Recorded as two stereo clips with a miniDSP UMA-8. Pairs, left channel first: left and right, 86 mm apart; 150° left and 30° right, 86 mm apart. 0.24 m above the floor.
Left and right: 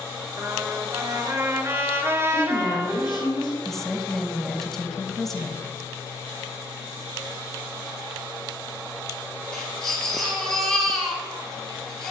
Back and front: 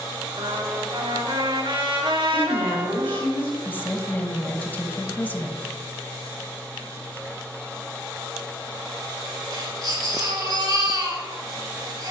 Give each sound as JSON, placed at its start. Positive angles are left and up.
{"t": 0.4, "sound": "a trumpet", "azimuth_deg": -35, "distance_m": 2.0}
{"t": 2.3, "sound": "a woman speaking", "azimuth_deg": 85, "distance_m": 5.5}
{"t": 3.6, "sound": "a woman speaking", "azimuth_deg": 170, "distance_m": 1.3}
{"t": 9.5, "sound": "a baby crying", "azimuth_deg": 10, "distance_m": 4.0}